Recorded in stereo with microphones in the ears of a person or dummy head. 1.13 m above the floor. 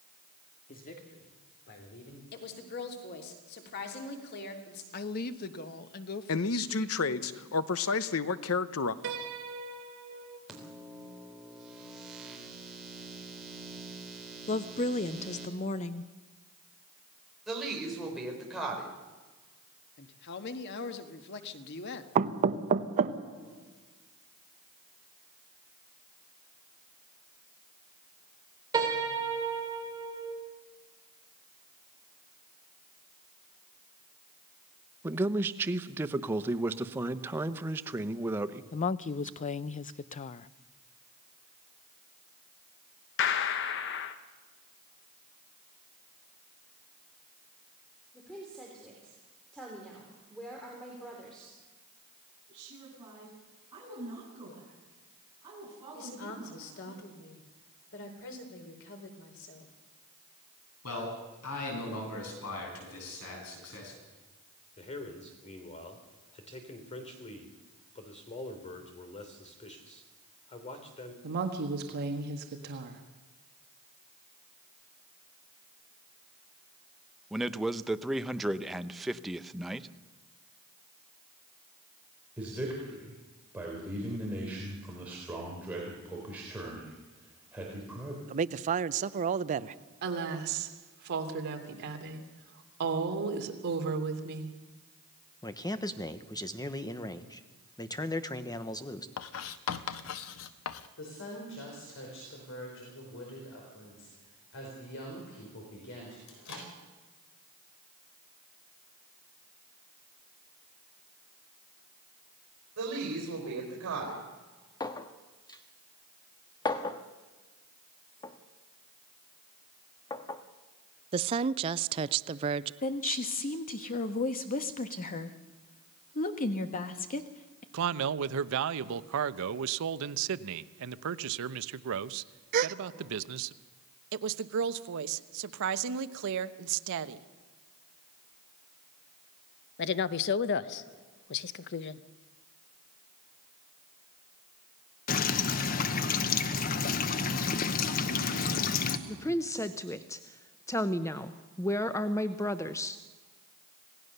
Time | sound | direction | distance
0.7 | a man speaking | 40° left (ahead or behind) | 2.5 m
2.3 | a woman speaking | 55° left (ahead or behind) | 3 m
4.9 | a woman speaking | 50° left (ahead or behind) | 1.2 m
6.3 | a man speaking | 70° left (ahead or behind) | 1.0 m
9.0 | a piano | 60° right (ahead or behind) | 2.5 m
10.5 | a microwave | 5° right (ahead or behind) | 4 m
14.5 | a woman speaking | 30° left (ahead or behind) | 0.7 m
17.5 | a woman speaking | centre (ahead or behind) | 5.5 m
20.0 | a man speaking | 60° left (ahead or behind) | 1.5 m
22.1 | knocking | 45° right (ahead or behind) | 1.0 m
28.7 | a piano | 20° right (ahead or behind) | 5 m
35.0 | a man speaking | 10° right (ahead or behind) | 0.9 m
38.7 | a woman speaking | 40° left (ahead or behind) | 0.6 m
43.2 | a gunshot | 60° left (ahead or behind) | 1.2 m
48.1 | a woman speaking | centre (ahead or behind) | 3.5 m
52.5 | a woman speaking | 20° right (ahead or behind) | 9 m
55.9 | a woman speaking | 75° left (ahead or behind) | 4.5 m
60.8 | a man speaking | 85° left | 8.5 m
64.8 | a man speaking | 35° left (ahead or behind) | 3 m
71.2 | a woman speaking | 60° right (ahead or behind) | 1.6 m
77.3 | a man speaking | centre (ahead or behind) | 0.8 m
82.4 | a man speaking | 10° right (ahead or behind) | 3.5 m
88.3 | a man speaking | 40° right (ahead or behind) | 0.7 m
90.0 | a woman speaking | 60° right (ahead or behind) | 3 m
95.4 | a man speaking | 20° left (ahead or behind) | 1.2 m
99.2 | writing | 75° left (ahead or behind) | 1.0 m
101.0 | a woman speaking | 70° left (ahead or behind) | 5 m
106.3 | a microwave | 70° left (ahead or behind) | 4.5 m
112.8 | a woman speaking | 70° right (ahead or behind) | 4.5 m
114.8 | a clink | 20° left (ahead or behind) | 1.2 m
121.1 | a woman speaking | 30° right (ahead or behind) | 0.5 m
122.8 | a woman speaking | 45° left (ahead or behind) | 1.4 m
127.7 | a man speaking | 75° right (ahead or behind) | 0.8 m
132.5 | a gasp | 45° right (ahead or behind) | 0.7 m
134.1 | a woman speaking | 70° right (ahead or behind) | 1.0 m
139.8 | a woman speaking | 60° left (ahead or behind) | 0.8 m
145.1 | dripping | 45° left (ahead or behind) | 1.1 m
149.1 | a woman speaking | 15° left (ahead or behind) | 0.8 m